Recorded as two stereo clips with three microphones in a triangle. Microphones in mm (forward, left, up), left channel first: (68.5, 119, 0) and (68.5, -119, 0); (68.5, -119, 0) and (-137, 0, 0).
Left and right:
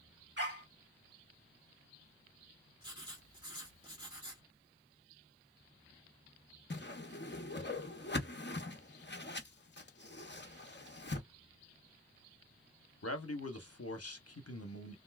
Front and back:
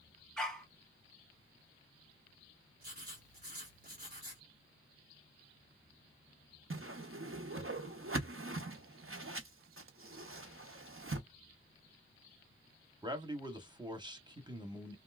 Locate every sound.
0.4 s a dog barking: 120° right, 1.3 m
2.8 s writing: 160° right, 2.5 m
6.7 s a whoosh: 125° left, 0.6 m
13.0 s a man speaking: 80° left, 0.8 m